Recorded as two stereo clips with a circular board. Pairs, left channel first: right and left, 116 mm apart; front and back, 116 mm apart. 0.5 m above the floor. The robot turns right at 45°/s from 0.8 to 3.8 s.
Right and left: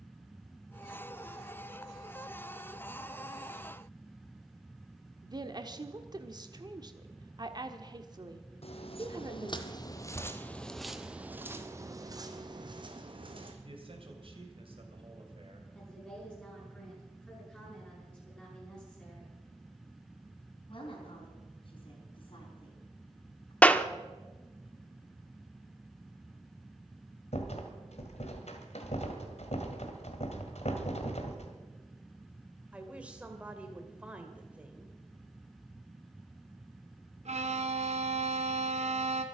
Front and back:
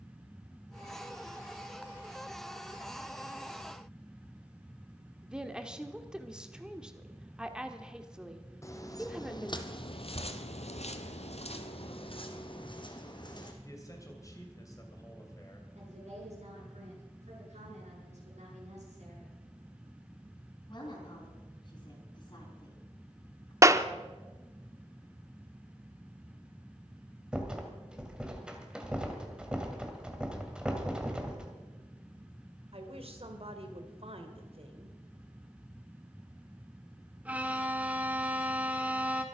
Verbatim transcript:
Then, as she looked at me strangely, I added hastily, "You haven't been..." The essential cheapness of the whole affair. But the debate is now in print. Further comment, I think, would not be necessary. Well now, Polly, she said, decidedly. I wish somebody would find the thing.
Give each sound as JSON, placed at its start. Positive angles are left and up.
{"t": 5.2, "sound": "a woman speaking", "azimuth_deg": 100, "distance_m": 1.2}
{"t": 8.6, "sound": "footsteps", "azimuth_deg": -65, "distance_m": 1.6}
{"t": 13.6, "sound": "a man speaking", "azimuth_deg": 60, "distance_m": 3.0}
{"t": 15.8, "sound": "a woman speaking", "azimuth_deg": -170, "distance_m": 7.5}
{"t": 20.7, "sound": "a woman speaking", "azimuth_deg": -45, "distance_m": 4.5}
{"t": 23.6, "sound": "a clap", "azimuth_deg": -155, "distance_m": 0.6}
{"t": 27.3, "sound": "a rattle", "azimuth_deg": -100, "distance_m": 2.0}
{"t": 32.7, "sound": "a woman speaking", "azimuth_deg": 170, "distance_m": 2.0}
{"t": 37.2, "sound": "a violin", "azimuth_deg": 100, "distance_m": 1.3}